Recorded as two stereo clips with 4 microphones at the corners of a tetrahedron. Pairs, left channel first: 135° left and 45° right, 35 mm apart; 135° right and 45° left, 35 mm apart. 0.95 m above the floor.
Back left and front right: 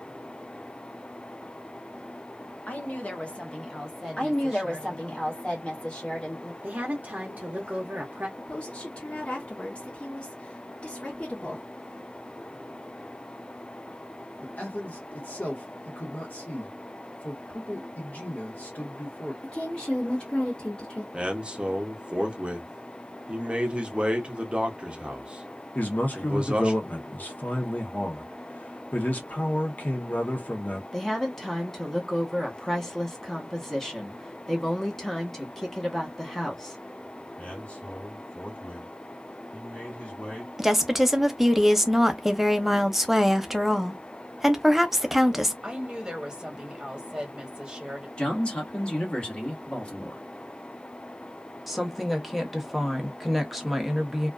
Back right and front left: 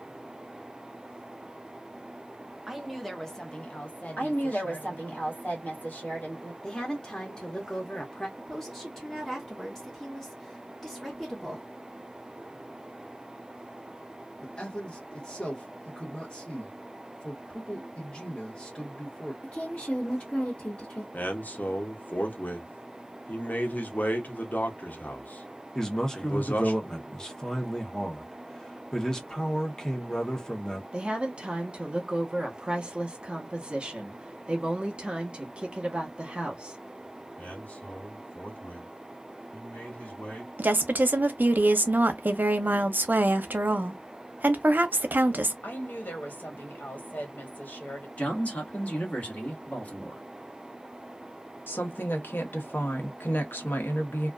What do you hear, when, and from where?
2.7 s a woman speaking: 120° left, 0.9 m; by 5.2 s 120° right, 1.3 m
4.2 s a woman speaking: 165° right, 1.3 m
6.6 s a woman speaking: 70° right, 0.6 m
8.4 s a woman speaking: 150° left, 0.8 m
14.4 s a man speaking: 160° left, 1.1 m
19.4 s a woman speaking: 175° right, 1.1 m
21.1 s a man speaking: 100° right, 0.6 m
25.8 s a man speaking: 155° left, 0.7 m
30.9 s a woman speaking: 60° left, 0.9 m
37.4 s a man speaking: 175° right, 1.9 m
40.6 s a woman speaking: 35° left, 0.6 m
45.6 s a woman speaking: 115° right, 1.2 m
48.2 s a man speaking: 170° right, 1.3 m
51.7 s a woman speaking: 130° right, 0.9 m